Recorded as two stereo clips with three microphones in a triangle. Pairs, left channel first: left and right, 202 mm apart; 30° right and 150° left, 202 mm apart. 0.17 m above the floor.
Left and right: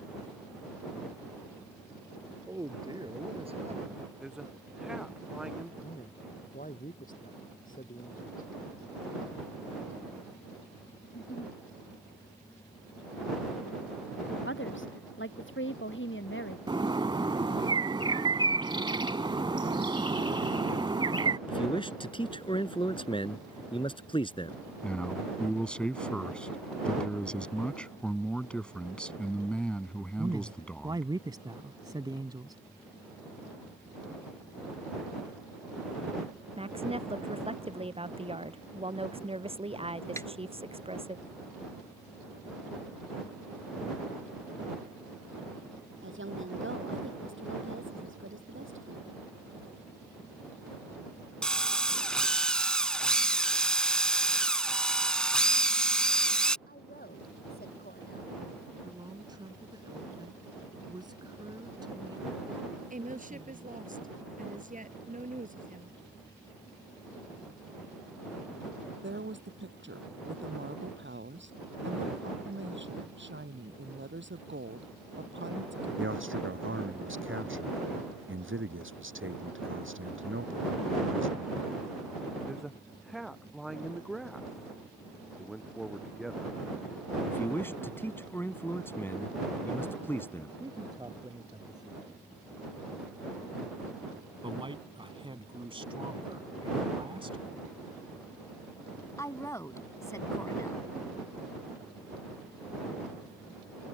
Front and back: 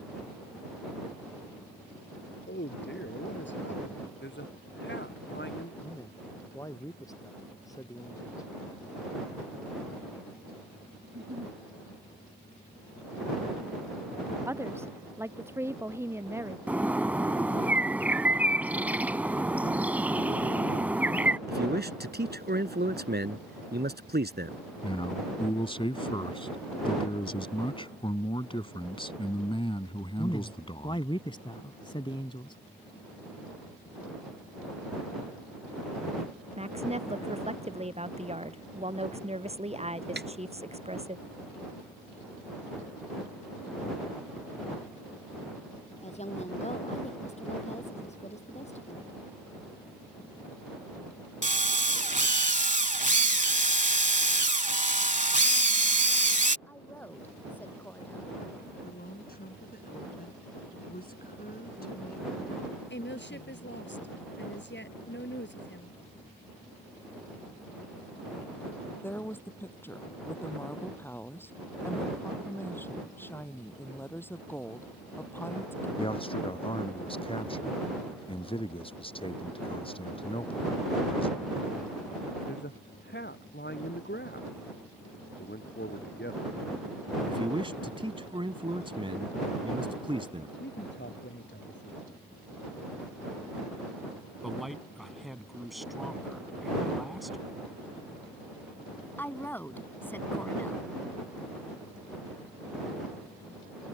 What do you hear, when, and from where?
2.5 s a man speaking: 15° right; by 4.1 s 45° right
4.2 s a man speaking: 5° right
5.8 s a man speaking: 45° left
11.0 s a giggle: 120° left
14.4 s a woman speaking: 70° left
16.7 s a bird: 135° right
21.5 s a man speaking: 145° left
24.8 s a man speaking: 10° left
30.2 s a man speaking: 50° right
36.6 s a woman speaking: 150° right
40.2 s a snare drum: 165° left
46.0 s a woman speaking: 85° right
51.4 s a drill: 175° left
56.7 s a woman speaking: 50° left
58.8 s a woman speaking: 25° right
62.9 s a woman speaking: 45° right
69.0 s a woman speaking: 110° right
76.0 s a man speaking: 95° right
82.5 s a man speaking: straight ahead
87.3 s a man speaking: 155° left
90.6 s a man speaking: 20° right
94.4 s a man speaking: 120° right
99.2 s a woman speaking: 35° left